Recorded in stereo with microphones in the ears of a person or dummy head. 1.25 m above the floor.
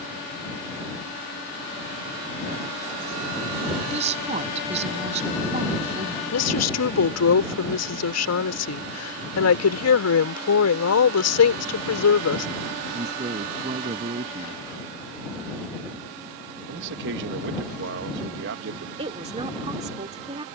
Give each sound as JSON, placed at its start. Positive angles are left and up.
{"t": 3.8, "sound": "a woman speaking", "side_deg": -35}
{"t": 6.3, "sound": "a woman speaking", "side_deg": 85}
{"t": 12.9, "sound": "a man speaking", "side_deg": -35}
{"t": 16.7, "sound": "a man speaking", "side_deg": -65}
{"t": 19.0, "sound": "a woman speaking", "side_deg": -30}